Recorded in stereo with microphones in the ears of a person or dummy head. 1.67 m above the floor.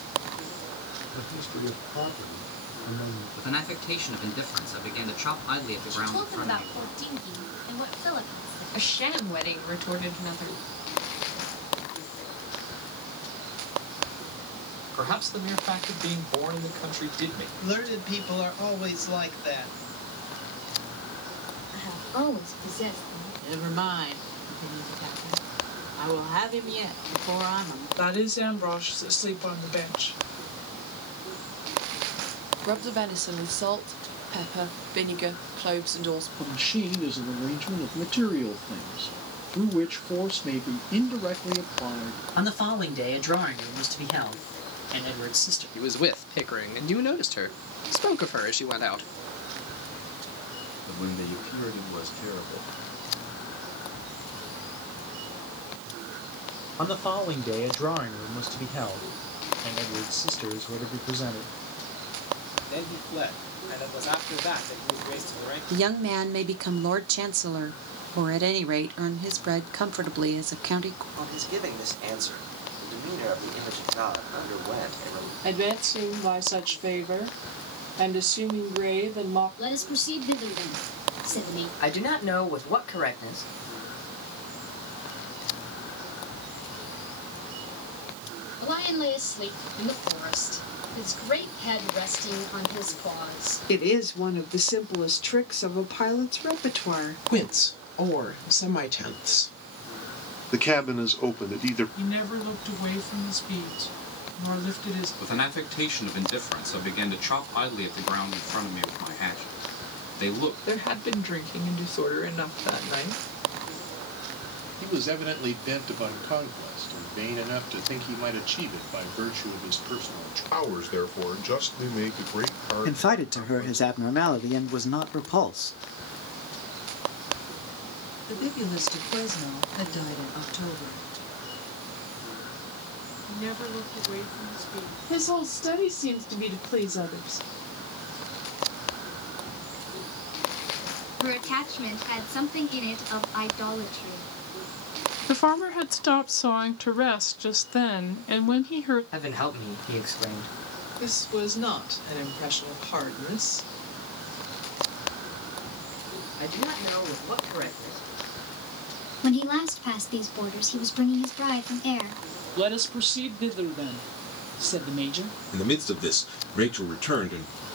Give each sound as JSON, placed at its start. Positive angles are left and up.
{"t": 1.1, "sound": "a man speaking", "side_deg": 75, "distance_m": 2.5}
{"t": 3.4, "sound": "a man speaking", "side_deg": 75, "distance_m": 4.0}
{"t": 5.9, "sound": "a woman speaking", "side_deg": 80, "distance_m": 3.0}
{"t": 8.7, "sound": "a woman speaking", "side_deg": 65, "distance_m": 2.5}
{"t": 14.9, "sound": "a man speaking", "side_deg": -75, "distance_m": 1.4}
{"t": 17.6, "sound": "a man speaking", "side_deg": 65, "distance_m": 2.0}
{"t": 21.7, "sound": "a woman speaking", "side_deg": 75, "distance_m": 2.5}
{"t": 23.4, "sound": "a woman speaking", "side_deg": -80, "distance_m": 1.3}
{"t": 28.0, "sound": "a woman speaking", "side_deg": 85, "distance_m": 1.9}
{"t": 32.7, "sound": "a woman speaking", "side_deg": -60, "distance_m": 0.7}
{"t": 36.4, "sound": "a man speaking", "side_deg": 5, "distance_m": 0.6}
{"t": 42.4, "sound": "a man speaking", "side_deg": 85, "distance_m": 3.0}
{"t": 45.8, "sound": "a man speaking", "side_deg": 75, "distance_m": 0.5}
{"t": 50.9, "sound": "a man speaking", "side_deg": 85, "distance_m": 3.0}
{"t": 56.8, "sound": "a man speaking", "side_deg": 15, "distance_m": 0.6}
{"t": 62.7, "sound": "a man speaking", "side_deg": 60, "distance_m": 1.3}
{"t": 65.7, "sound": "a woman speaking", "side_deg": -70, "distance_m": 0.7}
{"t": 71.2, "sound": "a man speaking", "side_deg": -60, "distance_m": 1.2}
{"t": 75.4, "sound": "a woman speaking", "side_deg": -50, "distance_m": 1.1}
{"t": 79.6, "sound": "a woman speaking", "side_deg": 75, "distance_m": 1.8}
{"t": 81.8, "sound": "a man speaking", "side_deg": 65, "distance_m": 1.5}
{"t": 88.6, "sound": "a woman speaking", "side_deg": 65, "distance_m": 2.0}
{"t": 93.7, "sound": "a woman speaking", "side_deg": 65, "distance_m": 1.2}
{"t": 97.3, "sound": "a woman speaking", "side_deg": 65, "distance_m": 2.0}
{"t": 100.5, "sound": "a man speaking", "side_deg": 10, "distance_m": 0.7}
{"t": 102.0, "sound": "a woman speaking", "side_deg": 85, "distance_m": 3.5}
{"t": 105.2, "sound": "a man speaking", "side_deg": 85, "distance_m": 3.0}
{"t": 110.7, "sound": "a woman speaking", "side_deg": 60, "distance_m": 1.6}
{"t": 114.8, "sound": "a man speaking", "side_deg": -50, "distance_m": 0.9}
{"t": 120.5, "sound": "a man speaking", "side_deg": 55, "distance_m": 1.5}
{"t": 122.8, "sound": "a man speaking", "side_deg": 55, "distance_m": 0.6}
{"t": 128.3, "sound": "a woman speaking", "side_deg": 90, "distance_m": 2.5}
{"t": 133.3, "sound": "a woman speaking", "side_deg": 80, "distance_m": 3.5}
{"t": 135.1, "sound": "a woman speaking", "side_deg": 80, "distance_m": 1.1}
{"t": 141.2, "sound": "a woman speaking", "side_deg": 75, "distance_m": 4.0}
{"t": 145.3, "sound": "a woman speaking", "side_deg": 75, "distance_m": 0.5}
{"t": 149.1, "sound": "a man speaking", "side_deg": 65, "distance_m": 1.4}
{"t": 151.0, "sound": "a woman speaking", "side_deg": 80, "distance_m": 2.0}
{"t": 156.4, "sound": "a man speaking", "side_deg": 80, "distance_m": 3.5}
{"t": 159.2, "sound": "a woman speaking", "side_deg": 60, "distance_m": 1.4}
{"t": 162.6, "sound": "a woman speaking", "side_deg": -35, "distance_m": 0.8}
{"t": 165.5, "sound": "a man speaking", "side_deg": 75, "distance_m": 1.9}